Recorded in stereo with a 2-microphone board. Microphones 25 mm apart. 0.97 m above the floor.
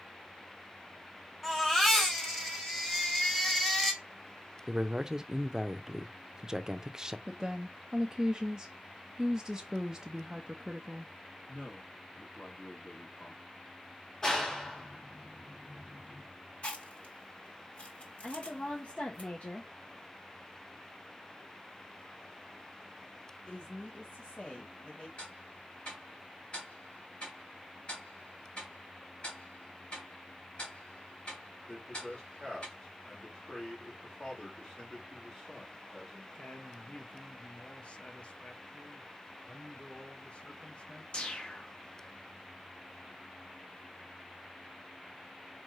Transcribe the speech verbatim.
He reverted invariably to gigantic shape. But then, on occasions, he was disposed to be hypercritical. No, replied the old lady promptly. I had the wrong stunt, Major. It is needless to say that they... They possessed caste and betrayed if the father descended to the son, as in... Can beauty be more satisfactory under all the circumstances?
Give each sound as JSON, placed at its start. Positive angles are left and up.
{"t": 1.4, "sound": "a baby crying", "side_deg": 10, "distance_m": 1.5}
{"t": 4.7, "sound": "a man speaking", "side_deg": -25, "distance_m": 0.5}
{"t": 7.3, "sound": "a woman speaking", "side_deg": -20, "distance_m": 0.5}
{"t": 11.5, "sound": "a man speaking", "side_deg": 65, "distance_m": 1.2}
{"t": 14.2, "sound": "a clap", "side_deg": 20, "distance_m": 1.5}
{"t": 16.6, "sound": "chewing", "side_deg": 55, "distance_m": 1.3}
{"t": 18.2, "sound": "a woman speaking", "side_deg": 65, "distance_m": 0.8}
{"t": 23.5, "sound": "a woman speaking", "side_deg": 55, "distance_m": 1.6}
{"t": 25.2, "sound": "ticking", "side_deg": 50, "distance_m": 2.5}
{"t": 31.7, "sound": "a man speaking", "side_deg": 25, "distance_m": 2.0}
{"t": 36.4, "sound": "a woman speaking", "side_deg": 45, "distance_m": 0.8}
{"t": 41.1, "sound": "a whoosh", "side_deg": 40, "distance_m": 0.9}